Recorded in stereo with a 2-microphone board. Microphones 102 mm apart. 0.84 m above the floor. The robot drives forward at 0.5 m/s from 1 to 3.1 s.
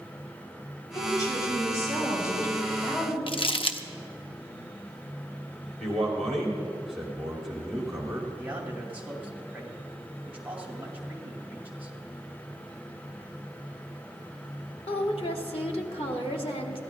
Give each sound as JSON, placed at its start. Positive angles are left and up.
{"t": 0.9, "sound": "a woman speaking", "side_deg": 35, "distance_m": 5.0}
{"t": 3.3, "sound": "crumpling", "side_deg": 60, "distance_m": 0.7}
{"t": 5.8, "sound": "a man speaking", "side_deg": -5, "distance_m": 2.5}
{"t": 8.4, "sound": "a man speaking", "side_deg": -15, "distance_m": 2.5}
{"t": 14.9, "sound": "a woman speaking", "side_deg": 65, "distance_m": 1.4}